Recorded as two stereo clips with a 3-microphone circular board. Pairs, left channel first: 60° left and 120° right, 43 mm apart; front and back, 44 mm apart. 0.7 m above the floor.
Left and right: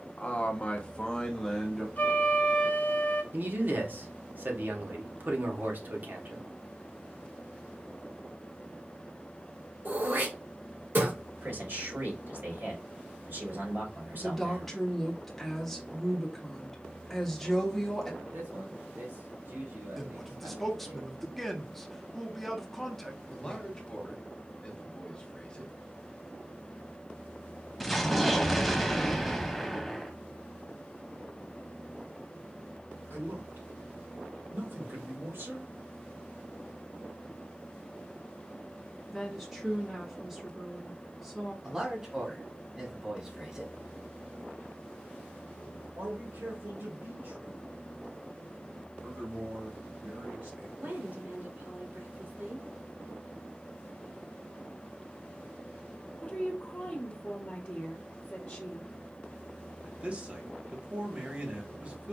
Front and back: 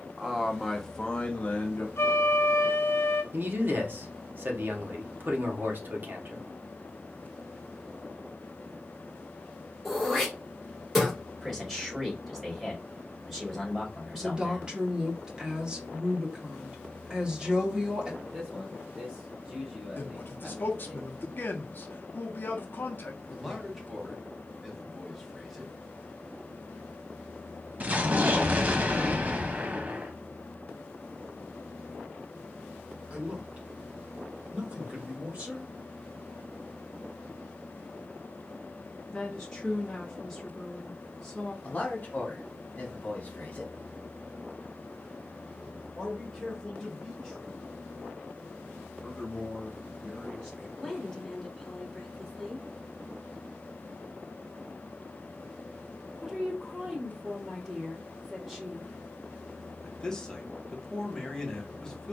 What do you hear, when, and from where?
0.2 s a man speaking: 100° left, 0.9 m; by 1.9 s 25° right, 0.8 m
2.0 s a flute: 10° left, 0.7 m
3.3 s a man speaking: 150° right, 0.9 m
9.8 s throat clearing: 95° right, 2 m
11.4 s a man speaking: 100° right, 3 m
14.2 s a woman speaking: 140° left, 1.0 m
18.2 s a man speaking: 110° right, 2.5 m
20.0 s a man speaking: 25° right, 0.7 m
23.3 s a man speaking: 90° left, 1.2 m
27.8 s an explosion: 150° left, 0.7 m
33.1 s a man speaking: 125° right, 1.6 m
39.1 s a woman speaking: 55° right, 1.0 m
41.6 s a man speaking: 55° right, 1.4 m
46.0 s a man speaking: 100° right, 2 m
49.0 s a man speaking: 100° right, 2.5 m
50.8 s a woman speaking: 90° right, 2.5 m
56.2 s a woman speaking: 100° left, 0.9 m
59.8 s a man speaking: 70° right, 1.2 m